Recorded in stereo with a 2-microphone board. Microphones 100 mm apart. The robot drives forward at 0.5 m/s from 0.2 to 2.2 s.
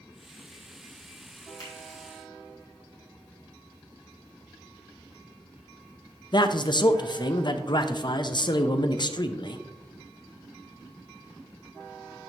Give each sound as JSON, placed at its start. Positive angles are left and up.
{"t": 1.6, "sound": "a finger snap", "side_deg": 55, "distance_m": 3.0}
{"t": 6.3, "sound": "a man speaking", "side_deg": 50, "distance_m": 0.5}